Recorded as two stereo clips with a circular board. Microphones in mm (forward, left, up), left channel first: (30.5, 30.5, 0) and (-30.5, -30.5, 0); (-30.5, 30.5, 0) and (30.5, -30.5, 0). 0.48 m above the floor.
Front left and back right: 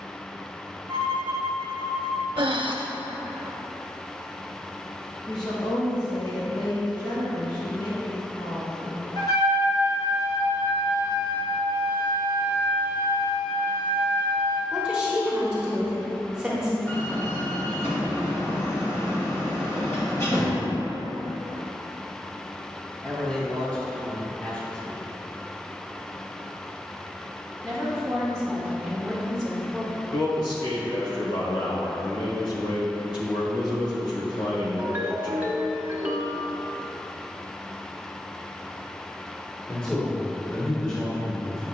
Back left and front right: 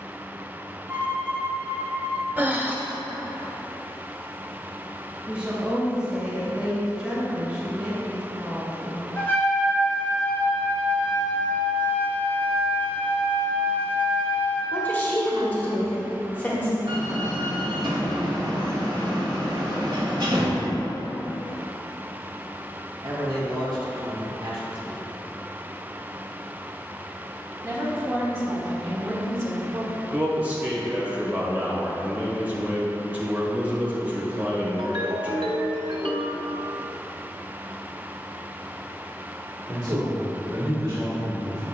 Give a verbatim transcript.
We shall only say that Lady Drummond should make this apology. What does she have to do with it? Said Miss... Emily lodged upon the casualty. Never before in his life had anyone considered Wilbur. Philip escaped after about an hour and made his way to where Elizabeth was reclining in her bedroom. And so, when he was talking with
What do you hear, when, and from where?
0.9 s a violin: 115° right, 0.8 m
2.4 s breathing: 115° right, 0.6 m
5.3 s a woman speaking: 30° left, 2.0 m
9.2 s a trumpet: 65° left, 1.9 m
14.7 s a woman speaking: 160° left, 1.3 m
16.9 s a door slam: 15° right, 1.3 m
23.0 s a man speaking: 25° right, 2 m
27.6 s a woman speaking: 40° right, 1.2 m
30.1 s a man speaking: 25° left, 1.7 m
34.8 s a ringtone: 65° right, 1.1 m
39.7 s a man speaking: 25° right, 1.9 m